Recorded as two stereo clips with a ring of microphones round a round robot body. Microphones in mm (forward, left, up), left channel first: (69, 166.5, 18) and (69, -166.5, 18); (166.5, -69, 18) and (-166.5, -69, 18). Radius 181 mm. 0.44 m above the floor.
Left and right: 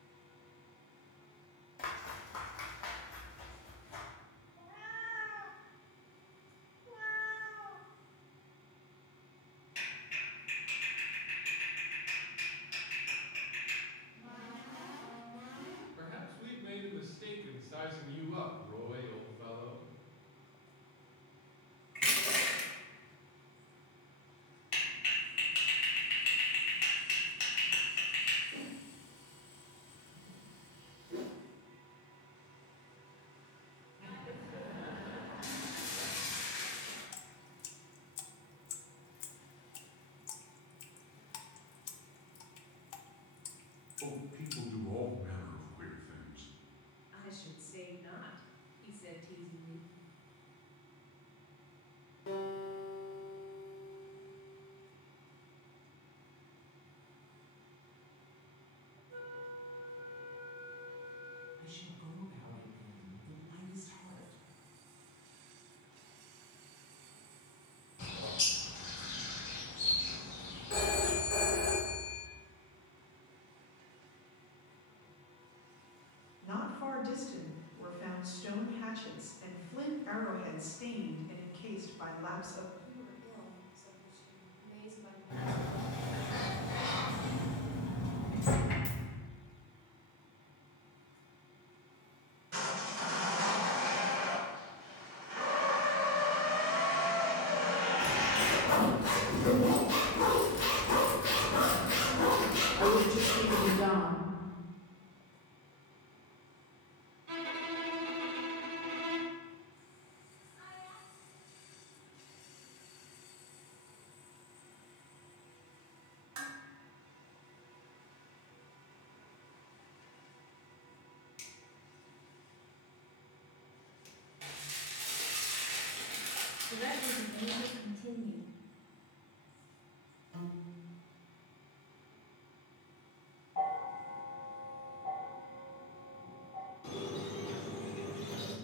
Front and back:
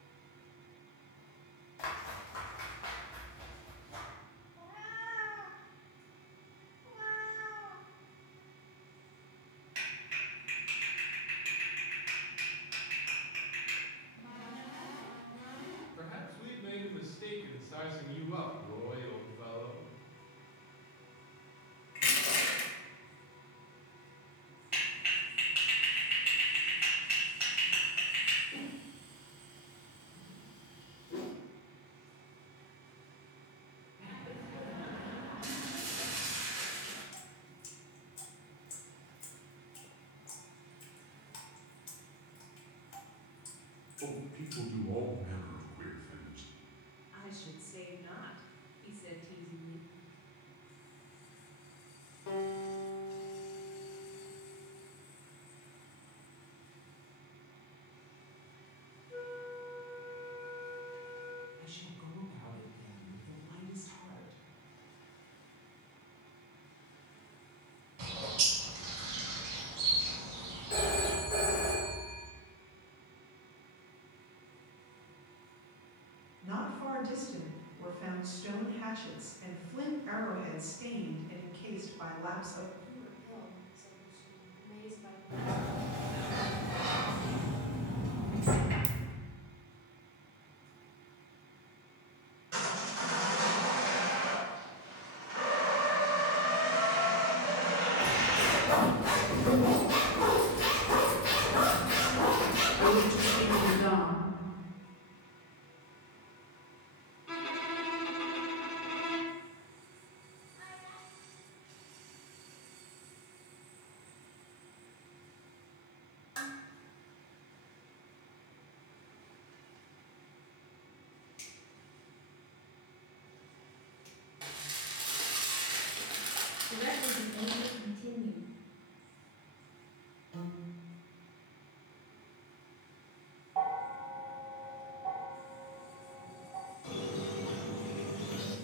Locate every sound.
1.8 s footsteps: 25° left, 1.1 m; by 4.1 s 115° left, 1.6 m
4.6 s a cat meowing: 100° right, 1.2 m
9.8 s a clap: 160° left, 1.9 m
13.9 s a cupboard door: 10° right, 1.3 m
16.0 s a man speaking: 70° right, 1.3 m
21.9 s crushing: straight ahead, 1.1 m
24.7 s a clap: 95° left, 1.7 m
28.5 s a whoosh: 45° right, 0.9 m
34.0 s laughter: 130° right, 1.7 m
35.4 s dishes clattering: 135° left, 1.0 m
37.1 s dripping: 55° left, 0.5 m
44.0 s a man speaking: 165° right, 0.9 m
47.1 s a woman speaking: 60° left, 1.0 m
52.3 s a guitar: 40° left, 0.9 m
59.1 s a flute: 70° right, 0.5 m
61.6 s a woman speaking: 145° right, 1.6 m
68.0 s a bird: 150° left, 0.9 m
70.7 s a phone ringing: 50° left, 1.3 m
76.4 s a woman speaking: 135° left, 1.8 m
82.8 s a woman speaking: 80° left, 1.9 m
85.3 s a sliding door: 125° left, 1.2 m
88.8 s a ringtone: 170° left, 0.5 m
92.5 s sawing: 145° right, 1.9 m
98.0 s a zipper: 60° left, 1.8 m
102.8 s a woman speaking: 15° right, 1.1 m
107.3 s a violin: 90° right, 1.0 m
110.5 s a child speaking: 170° left, 1.7 m
116.4 s dishes clattering: 75° right, 0.9 m
121.4 s a finger snap: 60° left, 1.5 m
124.4 s dishes clattering: 125° right, 0.5 m
126.7 s a woman speaking: 125° left, 1.3 m
130.3 s a piano: 115° right, 1.2 m
133.6 s a bell: 160° left, 1.0 m
136.8 s a squeak: 20° left, 1.1 m